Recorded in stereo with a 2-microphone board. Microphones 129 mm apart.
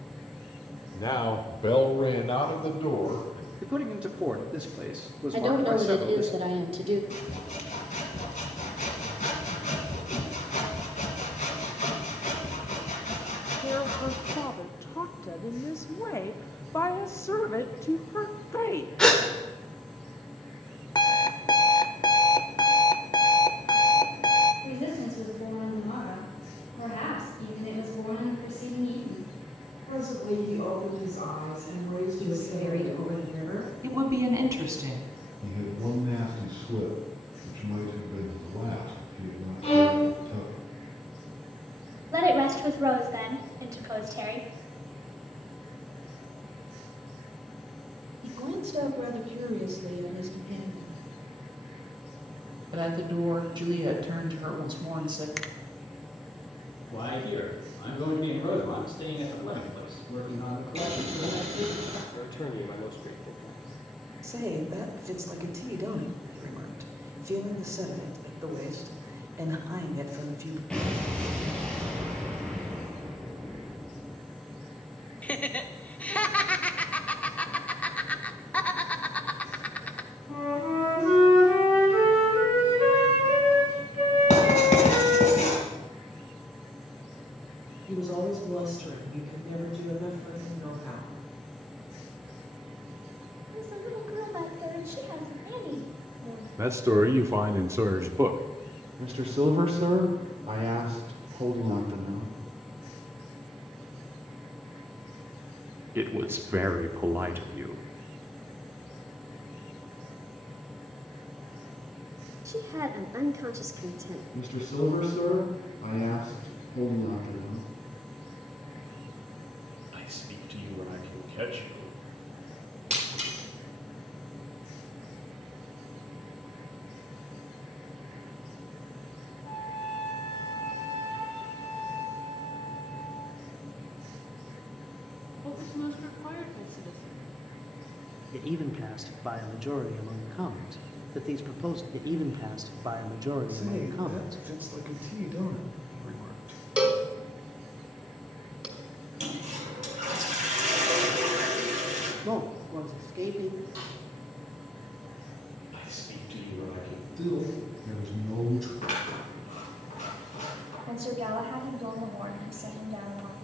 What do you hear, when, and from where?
0.9 s a man speaking: 30° left (ahead or behind), 1.1 m; by 3.5 s 50° left (ahead or behind), 3 m
3.6 s a man speaking: 10° right (ahead or behind), 1.0 m
5.3 s a woman speaking: 50° right (ahead or behind), 1.6 m
7.1 s sawing: 85° left, 2 m
13.3 s a woman speaking: 20° left (ahead or behind), 0.7 m
19.0 s a gasp: 5° left (ahead or behind), 1.6 m
20.9 s an alarm clock: 35° left (ahead or behind), 0.6 m
24.6 s a woman speaking: 65° left (ahead or behind), 2.5 m
29.9 s a woman speaking: 75° left (ahead or behind), 4 m
32.2 s a woman speaking: 20° left (ahead or behind), 7 m
33.8 s a woman speaking: 25° right (ahead or behind), 2.5 m
35.4 s a man speaking: 35° right (ahead or behind), 5.5 m
39.6 s a violin: 50° left (ahead or behind), 4 m
42.1 s a woman speaking: 25° right (ahead or behind), 2.5 m
48.2 s a woman speaking: 55° right (ahead or behind), 2.5 m
52.7 s a woman speaking: 40° right (ahead or behind), 2.5 m
55.4 s a finger snap: centre (ahead or behind), 0.7 m
56.9 s a man speaking: 35° left (ahead or behind), 4 m
60.8 s boiling: 50° right (ahead or behind), 3 m
62.1 s a man speaking: 40° left (ahead or behind), 1.1 m
64.2 s a man speaking: 25° right (ahead or behind), 2.0 m
70.7 s an explosion: 10° left (ahead or behind), 2.5 m
75.2 s laughter: 10° left (ahead or behind), 0.9 m
80.3 s a flute: 10° right (ahead or behind), 5.5 m
84.3 s writing: 70° left (ahead or behind), 3 m
87.9 s a woman speaking: centre (ahead or behind), 6 m
93.5 s a woman speaking: 20° right (ahead or behind), 2 m
96.6 s a man speaking: 20° right (ahead or behind), 1.0 m
99.0 s a man speaking: 50° right (ahead or behind), 1.5 m
106.0 s a man speaking: 15° right (ahead or behind), 1.0 m
112.5 s a woman speaking: 25° right (ahead or behind), 1.1 m
114.3 s a man speaking: 80° left, 6 m
119.9 s a man speaking: 50° right (ahead or behind), 2.5 m
122.9 s breaking glass: 55° right (ahead or behind), 3 m
129.4 s a flute: 50° left (ahead or behind), 4.5 m
135.4 s a woman speaking: 15° left (ahead or behind), 1.5 m
138.3 s a man speaking: 5° right (ahead or behind), 1.0 m
141.9 s a man speaking: 30° right (ahead or behind), 0.8 m
143.5 s a man speaking: 15° right (ahead or behind), 1.9 m
146.8 s a cowbell: 10° right (ahead or behind), 1.8 m
149.2 s a toilet flushing: 65° right (ahead or behind), 2.5 m
152.2 s a man speaking: 25° right (ahead or behind), 1.3 m
153.8 s a snare drum: 25° right (ahead or behind), 6 m
155.7 s a man speaking: 60° left (ahead or behind), 6 m
157.2 s a man speaking: centre (ahead or behind), 3.5 m
158.8 s scissors: 65° left (ahead or behind), 4.5 m
160.9 s a woman speaking: 50° right (ahead or behind), 2.5 m